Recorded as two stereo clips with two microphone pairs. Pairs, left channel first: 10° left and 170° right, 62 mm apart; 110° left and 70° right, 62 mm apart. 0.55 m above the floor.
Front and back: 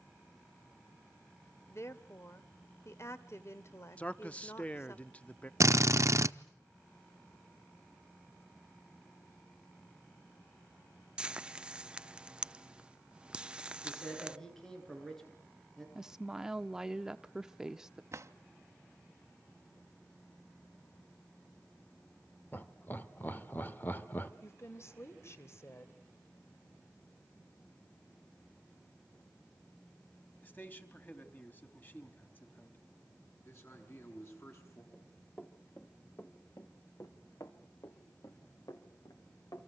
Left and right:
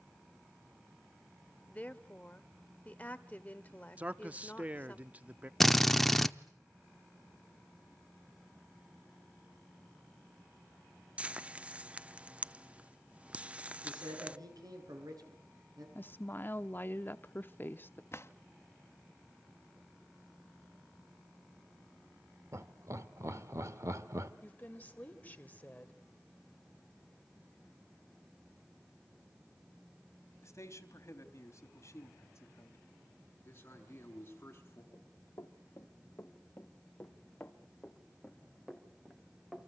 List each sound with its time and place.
1.7 s a woman speaking: 50° left, 1.9 m
4.0 s a man speaking: 30° right, 0.8 m
5.6 s a drill: 170° right, 0.6 m
11.2 s frying: 125° right, 0.5 m
13.8 s a man speaking: 70° right, 9.5 m
15.9 s a woman speaking: 120° left, 0.7 m
18.1 s a drawer: 155° left, 1.0 m
22.5 s laughter: 45° right, 1.4 m
24.4 s a woman speaking: 50° left, 3 m
30.4 s a man speaking: 70° left, 3 m
33.4 s a man speaking: 60° left, 7.5 m
34.9 s running footsteps: 80° left, 3.5 m; by 39.7 s 10° left, 4.5 m